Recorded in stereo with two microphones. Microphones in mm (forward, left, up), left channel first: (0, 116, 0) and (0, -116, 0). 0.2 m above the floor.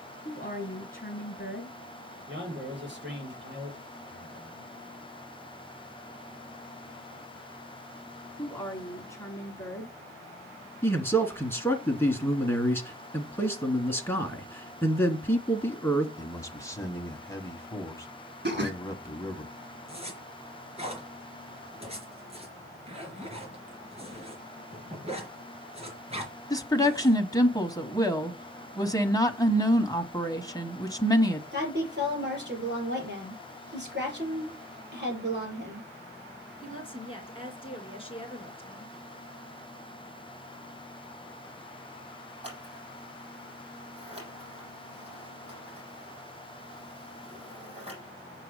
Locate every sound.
0.2 s a woman speaking: 40° left (ahead or behind), 3 m
2.3 s a man speaking: 50° right (ahead or behind), 4.5 m
8.4 s a woman speaking: 15° left (ahead or behind), 2.5 m
10.8 s a man speaking: 10° left (ahead or behind), 1.9 m
16.2 s a man speaking: 15° left (ahead or behind), 1.1 m
18.4 s laughter: 50° right (ahead or behind), 2.5 m
19.9 s a zipper: 25° right (ahead or behind), 4 m
26.5 s a woman speaking: 15° left (ahead or behind), 1.1 m
31.5 s a woman speaking: 50° right (ahead or behind), 5.5 m
36.6 s a woman speaking: 25° left (ahead or behind), 3 m
42.4 s scissors: 25° right (ahead or behind), 6.5 m